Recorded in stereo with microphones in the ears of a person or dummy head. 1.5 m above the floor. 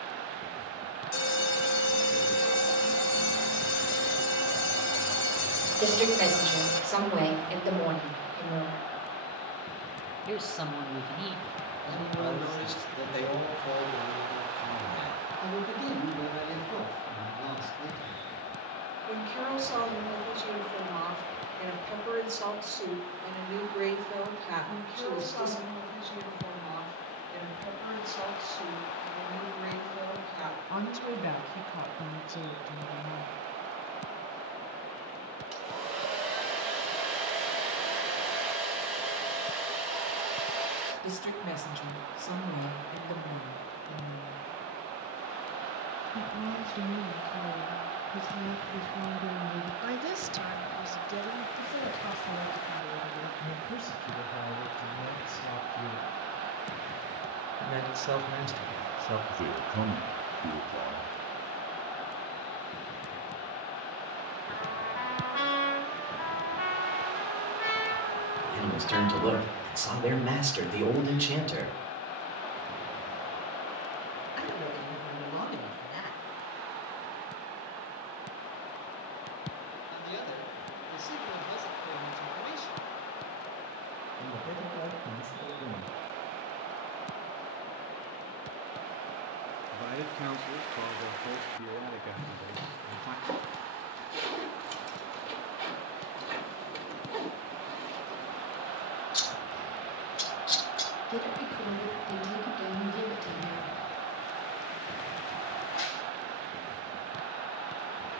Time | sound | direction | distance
1.1 | an alarm | 75° left (ahead or behind) | 2 m
5.8 | a woman speaking | 15° right (ahead or behind) | 5.5 m
10.3 | a man speaking | 5° right (ahead or behind) | 1.6 m
11.8 | a man speaking | 30° left (ahead or behind) | 2.0 m
15.4 | a man speaking | 15° left (ahead or behind) | 5.5 m
19.1 | a woman speaking | 15° right (ahead or behind) | 3.5 m
24.7 | a woman speaking | centre (ahead or behind) | 4.5 m
30.7 | a woman speaking | 70° left (ahead or behind) | 0.9 m
35.5 | a hair dryer | 5° right (ahead or behind) | 3.5 m
41.0 | a woman speaking | 75° left (ahead or behind) | 2.5 m
46.1 | a woman speaking | 50° right (ahead or behind) | 1.4 m
49.8 | a woman speaking | 60° right (ahead or behind) | 0.6 m
51.6 | a woman speaking | 65° left (ahead or behind) | 1.0 m
53.4 | a man speaking | 40° left (ahead or behind) | 0.6 m
57.6 | a man speaking | 60° right (ahead or behind) | 1.2 m
59.3 | a man speaking | 70° right (ahead or behind) | 0.6 m
64.5 | a trumpet | 60° left (ahead or behind) | 2.5 m
68.4 | a man speaking | 15° right (ahead or behind) | 3.5 m
74.4 | a man speaking | 75° left (ahead or behind) | 2 m
79.9 | a woman speaking | 65° left (ahead or behind) | 1.5 m
84.2 | a man speaking | 5° left (ahead or behind) | 1.6 m
89.7 | a man speaking | 70° right (ahead or behind) | 0.5 m
92.2 | a zipper | 20° right (ahead or behind) | 2 m
99.1 | scissors | 25° left (ahead or behind) | 1.0 m
101.1 | a woman speaking | centre (ahead or behind) | 5.5 m
105.6 | a crack | 65° left (ahead or behind) | 1.5 m